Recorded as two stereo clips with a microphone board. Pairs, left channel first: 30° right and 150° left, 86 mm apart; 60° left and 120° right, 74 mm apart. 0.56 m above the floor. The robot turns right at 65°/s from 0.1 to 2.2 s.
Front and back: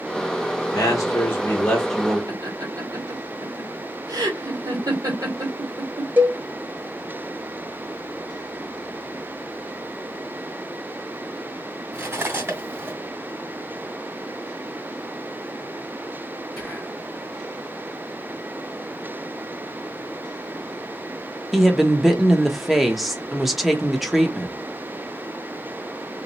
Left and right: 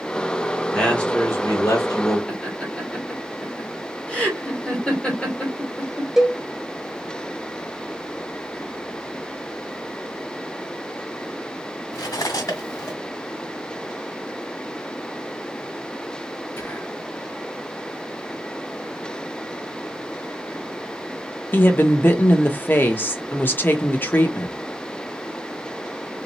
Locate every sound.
0.7 s a man speaking: 20° right, 1.7 m; by 2.2 s 75° left, 1.7 m
2.3 s laughter: 130° left, 1.9 m
6.2 s a cowbell: 160° left, 0.8 m
11.9 s cutlery clinking: 90° left, 2 m
16.6 s whispering: 65° left, 1.0 m
21.5 s a woman speaking: 60° left, 0.8 m